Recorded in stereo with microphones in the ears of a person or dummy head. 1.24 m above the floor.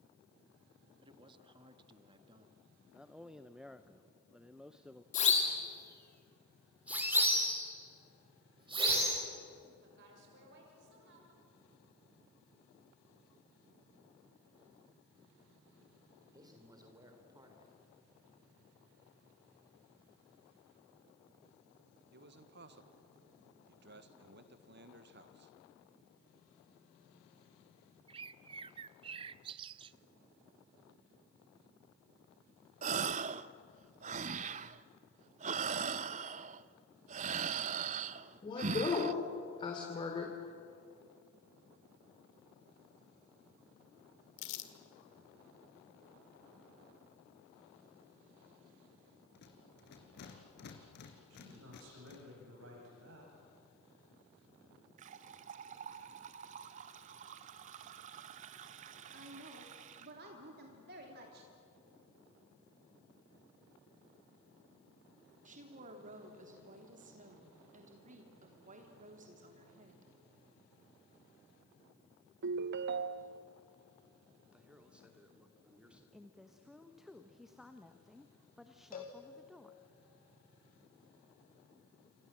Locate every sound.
1.0 s a man speaking: 30° right (ahead or behind), 1.7 m
2.9 s a man speaking: 5° right (ahead or behind), 0.6 m
5.1 s a siren: 45° left (ahead or behind), 2.5 m; by 9.2 s 30° right (ahead or behind), 6.5 m
9.8 s a woman speaking: 65° right (ahead or behind), 6.5 m
16.3 s a man speaking: 20° right (ahead or behind), 4 m
22.1 s a man speaking: 50° right (ahead or behind), 1.4 m
28.1 s a bird: 30° right (ahead or behind), 0.7 m
32.8 s a gasp: 45° right (ahead or behind), 0.7 m
38.4 s a woman speaking: 25° left (ahead or behind), 3.5 m
44.4 s crumpling: 70° left (ahead or behind), 1.9 m
49.4 s a rattle: 60° left (ahead or behind), 3.5 m
51.3 s a man speaking: 80° right, 9 m
55.0 s a running tap: 40° right (ahead or behind), 0.6 m
59.1 s a woman speaking: 60° right (ahead or behind), 3 m
65.5 s a woman speaking: 40° right (ahead or behind), 3 m
72.4 s a ringtone: 60° right (ahead or behind), 0.6 m
74.5 s a man speaking: 5° right (ahead or behind), 2.5 m
76.1 s a woman speaking: centre (ahead or behind), 1.1 m
78.9 s a cowbell: 45° left (ahead or behind), 3 m